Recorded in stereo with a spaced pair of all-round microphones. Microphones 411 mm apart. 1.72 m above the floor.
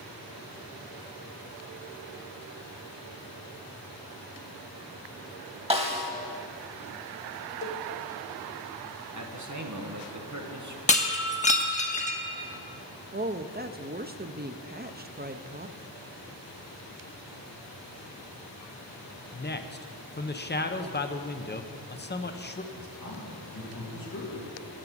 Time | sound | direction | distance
5.7 | a snare drum | 15° right (ahead or behind) | 1.1 m
7.6 | a cowbell | 30° left (ahead or behind) | 0.8 m
9.2 | a man speaking | 45° right (ahead or behind) | 1.0 m
10.9 | breaking glass | 15° left (ahead or behind) | 1.2 m
13.1 | a woman speaking | 25° right (ahead or behind) | 0.5 m
19.3 | a man speaking | 25° left (ahead or behind) | 0.6 m
22.7 | a man speaking | 55° left (ahead or behind) | 3 m